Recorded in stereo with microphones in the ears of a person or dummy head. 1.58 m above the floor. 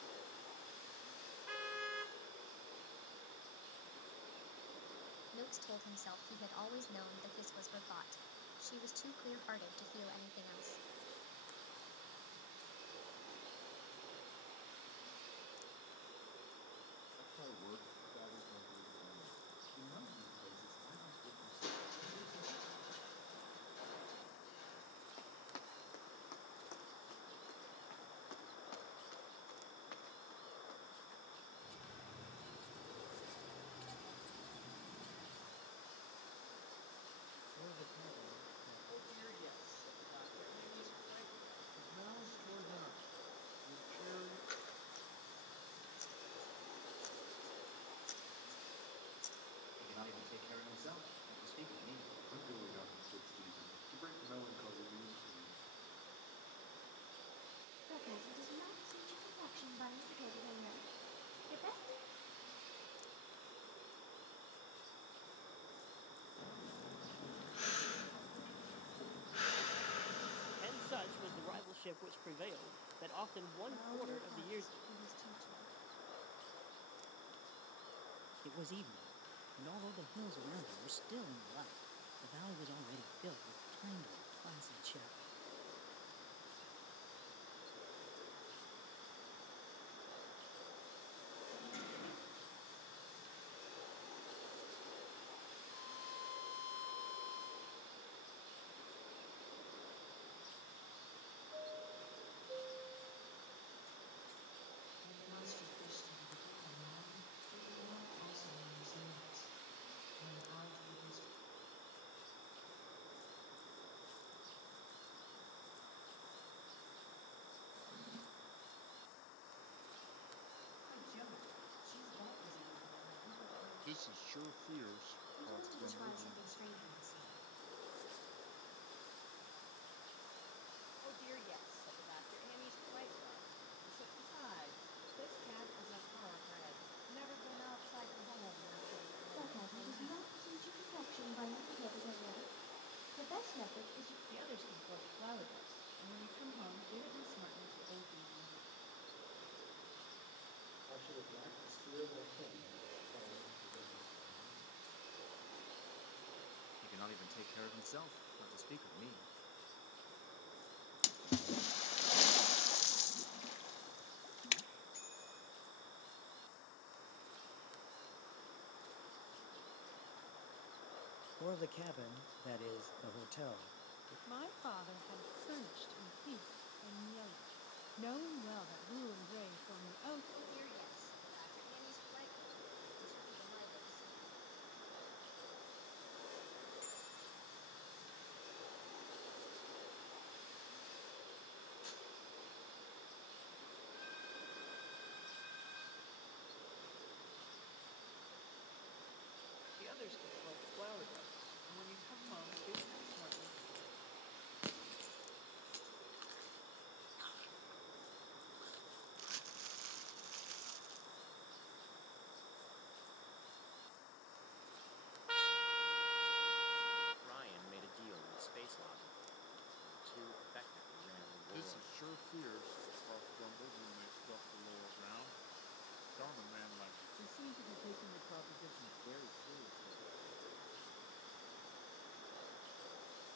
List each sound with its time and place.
1.5 s a car horn: 10° right (ahead or behind), 3 m
5.3 s a woman speaking: 80° left, 1.1 m
17.2 s a man speaking: 40° left (ahead or behind), 2 m
19.8 s a man speaking: 20° left (ahead or behind), 3.5 m
21.6 s crushing: 80° left, 5 m
25.2 s running footsteps: 40° left (ahead or behind), 3 m; by 31.2 s 80° left, 8.5 m
31.6 s keys jangling: 10° left (ahead or behind), 3.5 m
37.6 s a man speaking: 75° left (ahead or behind), 1.4 m
38.9 s a woman speaking: 85° left, 7.5 m
41.8 s a man speaking: 45° right (ahead or behind), 1.6 m
44.5 s scissors: 60° left (ahead or behind), 3.5 m
49.8 s a man speaking: 35° right (ahead or behind), 3 m
52.3 s a man speaking: 5° right (ahead or behind), 3.5 m
57.9 s a woman speaking: 55° right (ahead or behind), 1.5 m
61.9 s a cowbell: 65° left (ahead or behind), 2.5 m
66.4 s breathing: 35° left (ahead or behind), 1.3 m
70.6 s a man speaking: 5° right (ahead or behind), 0.7 m
73.7 s a woman speaking: 65° left (ahead or behind), 3 m
78.4 s a man speaking: 40° right (ahead or behind), 0.6 m
91.5 s a drawer: 40° left (ahead or behind), 8.5 m
95.7 s a violin: 60° left (ahead or behind), 0.7 m
101.5 s a chime: 15° right (ahead or behind), 2.5 m
105.0 s a woman speaking: 75° left (ahead or behind), 6 m
117.7 s a drawer: 55° right (ahead or behind), 1.2 m
120.9 s a woman speaking: 55° left (ahead or behind), 8.5 m
123.8 s a man speaking: 50° right (ahead or behind), 0.6 m
125.4 s a woman speaking: 70° left (ahead or behind), 5.5 m
131.0 s a woman speaking: 40° left (ahead or behind), 0.7 m
134.2 s a woman speaking: 15° left (ahead or behind), 3 m
139.4 s a woman speaking: 15° left (ahead or behind), 2 m
144.3 s a woman speaking: 35° right (ahead or behind), 2.5 m
150.9 s a man speaking: 15° right (ahead or behind), 7 m
156.8 s a man speaking: 45° left (ahead or behind), 0.7 m
161.0 s a splash: 40° left (ahead or behind), 0.5 m
164.9 s a bicycle bell: 70° left (ahead or behind), 4.5 m
171.4 s a man speaking: 35° left (ahead or behind), 0.6 m
174.3 s a woman speaking: 40° left (ahead or behind), 0.9 m
180.3 s a woman speaking: 75° left (ahead or behind), 7 m
186.8 s a bicycle bell: 30° left (ahead or behind), 3 m
191.8 s tearing paper: 45° left (ahead or behind), 4.5 m
193.9 s a phone ringing: 55° left (ahead or behind), 6.5 m
199.8 s a woman speaking: 5° left (ahead or behind), 3.5 m
202.5 s chewing: 15° right (ahead or behind), 1.2 m
209.2 s crumpling: 85° right, 0.6 m
215.3 s a trumpet: centre (ahead or behind), 0.6 m
217.2 s a man speaking: 10° left (ahead or behind), 0.9 m
221.5 s a man speaking: 50° left (ahead or behind), 0.9 m
227.2 s a man speaking: 55° left (ahead or behind), 0.6 m